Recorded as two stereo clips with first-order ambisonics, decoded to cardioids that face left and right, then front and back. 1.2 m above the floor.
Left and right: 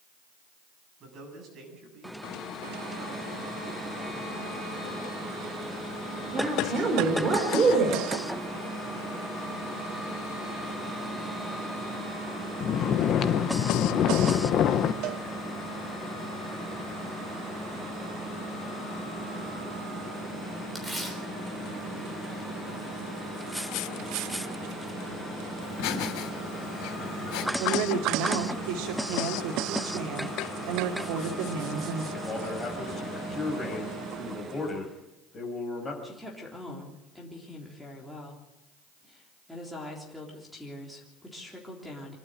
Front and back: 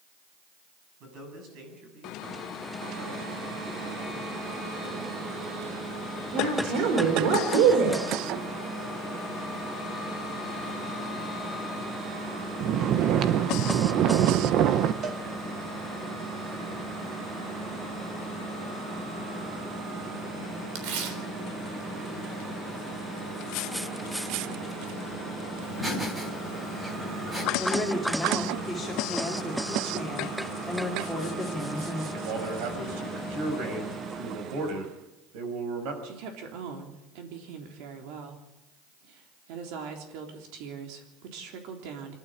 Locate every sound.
1.0 s a man speaking: 150° right, 7.5 m; by 5.1 s 160° right, 5 m
6.3 s a woman speaking: 155° right, 4 m
12.6 s snoring: 140° left, 0.9 m
15.0 s a cowbell: 120° right, 1.2 m
20.8 s tearing paper: 175° right, 3.5 m
25.6 s laughter: 100° left, 4 m
27.6 s a woman speaking: 95° right, 2.5 m
32.1 s a man speaking: 160° left, 6 m
36.0 s a woman speaking: 175° left, 3.5 m